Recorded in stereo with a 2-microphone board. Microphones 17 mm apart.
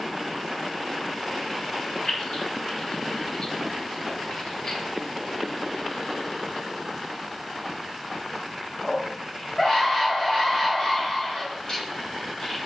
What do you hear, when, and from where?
2.0 s keys jangling: 45° left (ahead or behind), 4.5 m
8.8 s a scream: 40° left (ahead or behind), 4 m